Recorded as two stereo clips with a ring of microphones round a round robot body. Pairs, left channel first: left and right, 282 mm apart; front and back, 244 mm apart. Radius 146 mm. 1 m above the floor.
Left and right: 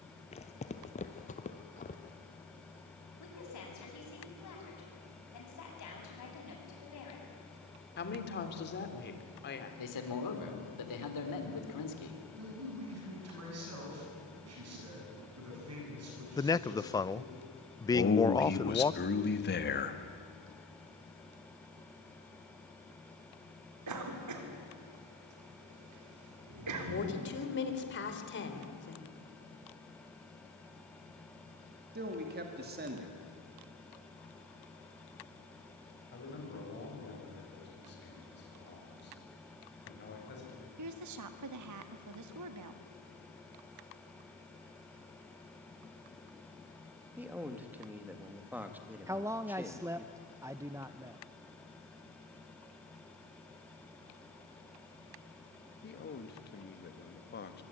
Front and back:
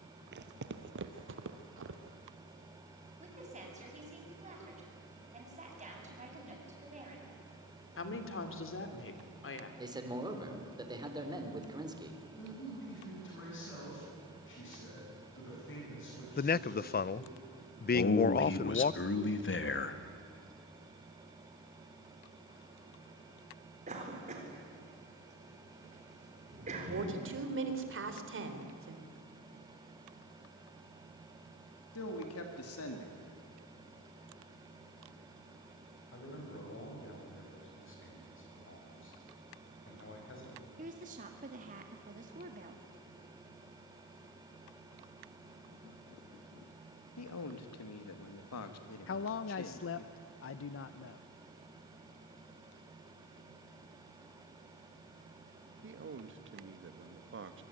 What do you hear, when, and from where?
0.3 s footsteps: 150° left, 1.4 m
3.2 s a woman speaking: 120° left, 8.5 m
8.0 s a woman speaking: 35° left, 3 m
9.8 s a man speaking: 105° left, 4 m
12.4 s a man speaking: 50° right, 9 m
16.4 s a man speaking: 20° left, 0.5 m
17.9 s a man speaking: 35° left, 2 m
23.9 s a cough: 115° right, 3.5 m
26.9 s a woman speaking: 140° left, 3.5 m
31.9 s a man speaking: 35° right, 2.5 m
36.1 s a man speaking: 35° left, 7 m
40.8 s a woman speaking: 115° right, 1.9 m
47.2 s a man speaking: 5° right, 1.9 m
49.1 s a man speaking: 10° right, 0.7 m
55.8 s a man speaking: 145° left, 1.8 m